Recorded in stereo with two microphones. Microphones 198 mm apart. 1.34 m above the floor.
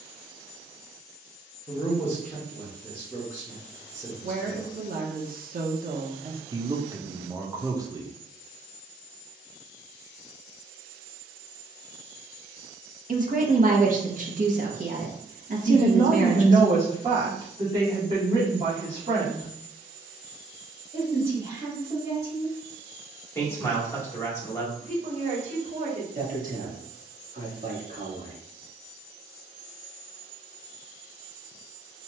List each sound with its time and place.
1.7 s a man speaking: 10° left (ahead or behind), 1.2 m
4.2 s a woman speaking: 45° right (ahead or behind), 0.7 m
6.5 s a man speaking: 20° right (ahead or behind), 0.6 m
13.1 s a woman speaking: 40° right (ahead or behind), 0.8 m
15.7 s a woman speaking: 30° right (ahead or behind), 1.7 m
20.9 s a woman speaking: 15° right (ahead or behind), 2.0 m
23.4 s a man speaking: 15° left (ahead or behind), 1.6 m
24.8 s a woman speaking: 35° right (ahead or behind), 2.0 m
26.1 s a man speaking: 40° right (ahead or behind), 1.7 m